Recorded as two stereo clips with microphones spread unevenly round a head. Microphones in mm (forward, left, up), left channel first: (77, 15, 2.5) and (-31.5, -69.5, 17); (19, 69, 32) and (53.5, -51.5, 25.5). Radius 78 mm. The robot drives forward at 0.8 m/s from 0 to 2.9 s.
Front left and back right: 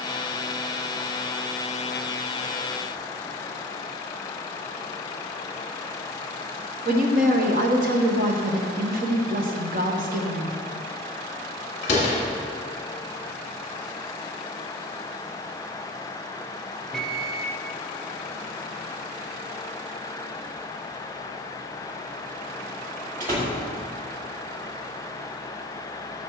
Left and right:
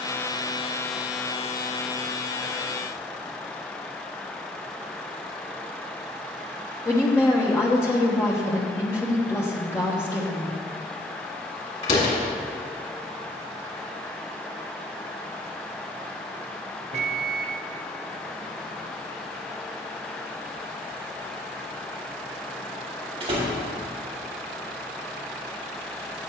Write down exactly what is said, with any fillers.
When you marry, I will tell your wife what an infinite blessing God has given you.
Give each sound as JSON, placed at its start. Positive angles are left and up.
{"t": 6.8, "sound": "a woman speaking", "azimuth_deg": 180, "distance_m": 1.0}
{"t": 11.8, "sound": "a door slam", "azimuth_deg": 85, "distance_m": 1.9}
{"t": 16.9, "sound": "a microwave", "azimuth_deg": -55, "distance_m": 0.5}
{"t": 23.2, "sound": "a door slam", "azimuth_deg": -130, "distance_m": 2.0}